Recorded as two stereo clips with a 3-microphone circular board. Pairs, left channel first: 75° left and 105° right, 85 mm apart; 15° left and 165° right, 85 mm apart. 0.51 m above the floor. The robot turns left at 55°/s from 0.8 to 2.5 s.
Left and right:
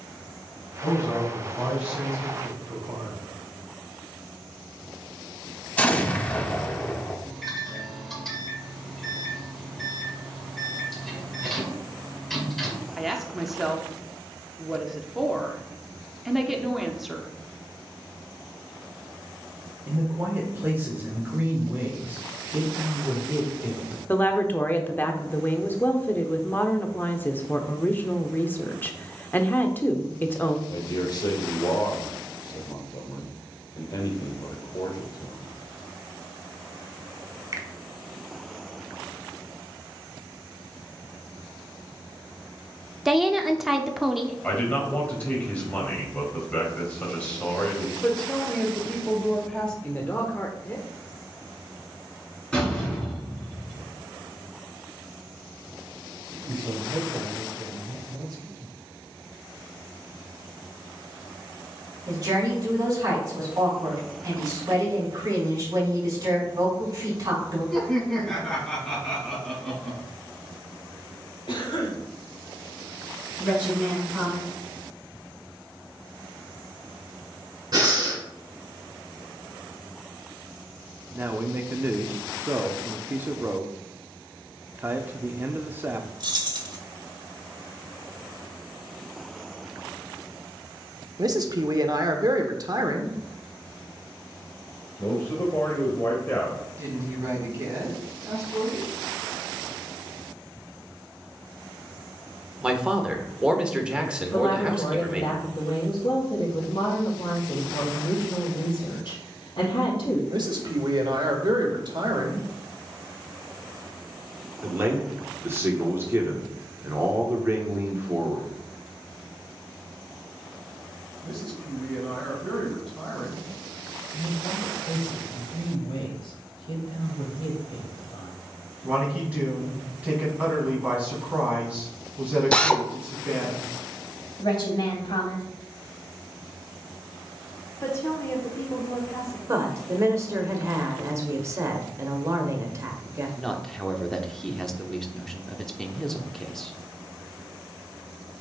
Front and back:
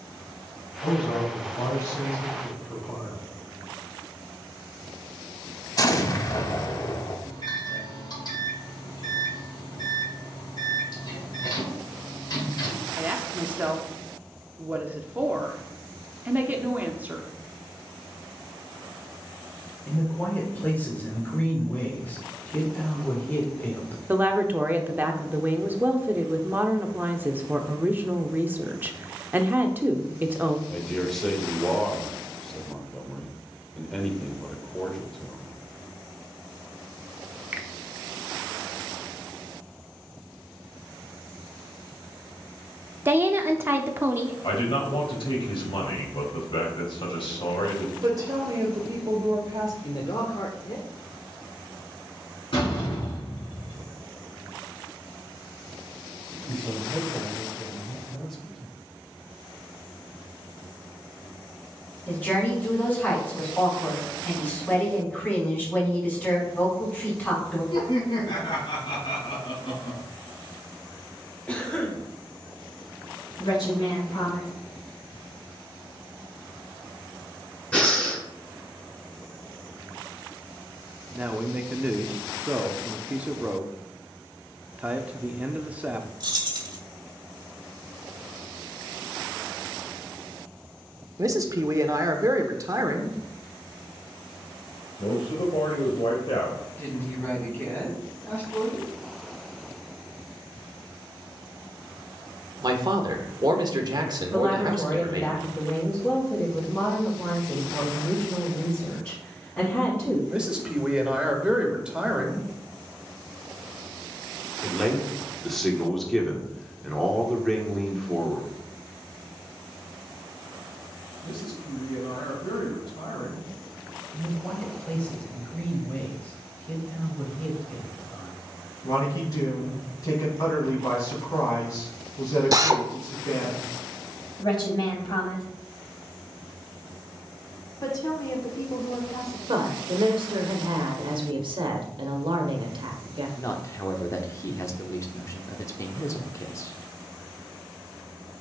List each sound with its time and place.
0.8 s a man speaking: 25° left, 3.5 m; by 3.2 s 65° right, 3.5 m
5.8 s an explosion: 10° left, 0.8 m
7.3 s a microwave: 10° right, 2 m
13.0 s a woman speaking: 170° left, 1.0 m
19.9 s a man speaking: 45° right, 1.9 m
24.1 s a woman speaking: 135° left, 0.9 m
30.7 s a man speaking: 100° left, 1.8 m
37.5 s a finger snap: 105° right, 0.8 m
43.0 s a woman speaking: 170° left, 0.7 m
44.4 s a man speaking: straight ahead, 3 m
48.0 s a woman speaking: 155° left, 2.5 m
49.8 s a man speaking: 10° left, 1.1 m
52.5 s a door slam: 5° right, 4 m
56.3 s a man speaking: 70° right, 3 m
62.1 s a woman speaking: 55° right, 4.5 m
67.7 s laughter: 10° right, 4 m
71.5 s a cough: 85° left, 4 m
73.4 s a woman speaking: 25° right, 4 m
77.7 s breathing: 60° right, 4 m
81.1 s a man speaking: 115° right, 0.7 m
86.2 s keys jangling: 135° right, 1.4 m
91.2 s a man speaking: 130° right, 0.9 m
95.0 s a man speaking: 15° left, 1.7 m
96.8 s a woman speaking: 50° right, 3.5 m
102.6 s a man speaking: straight behind, 1.2 m
104.3 s a woman speaking: 85° left, 3.5 m
110.3 s a man speaking: 85° right, 1.6 m
114.6 s a man speaking: 70° right, 1.5 m
121.2 s a man speaking: 15° right, 4 m
124.1 s a man speaking: 85° left, 2.5 m
128.8 s a man speaking: 35° right, 4.5 m
132.5 s a drill: 150° left, 0.6 m
134.4 s a woman speaking: 45° left, 3.5 m
137.8 s a woman speaking: 30° left, 1.5 m
139.5 s a woman speaking: 160° right, 1.4 m
143.4 s a man speaking: 5° right, 1.0 m